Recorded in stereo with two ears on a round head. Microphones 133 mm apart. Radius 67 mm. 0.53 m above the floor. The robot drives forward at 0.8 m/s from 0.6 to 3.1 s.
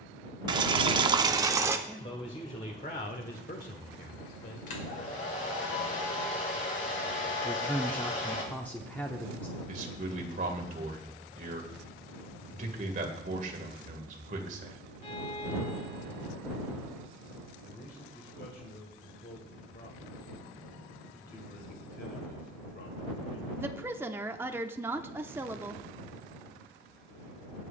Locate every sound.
0.5 s boiling: 30° right (ahead or behind), 0.6 m; by 1.8 s 20° right (ahead or behind), 0.9 m
1.9 s a man speaking: 35° left (ahead or behind), 1.7 m; by 4.6 s 55° left (ahead or behind), 1.1 m
4.7 s a hair dryer: 55° left (ahead or behind), 2.5 m
7.4 s a man speaking: 10° left (ahead or behind), 0.7 m
9.7 s a man speaking: 55° right (ahead or behind), 2 m
15.0 s a violin: 40° left (ahead or behind), 1.0 m
17.6 s a man speaking: 65° left (ahead or behind), 2.5 m
23.5 s a woman speaking: 15° right (ahead or behind), 0.7 m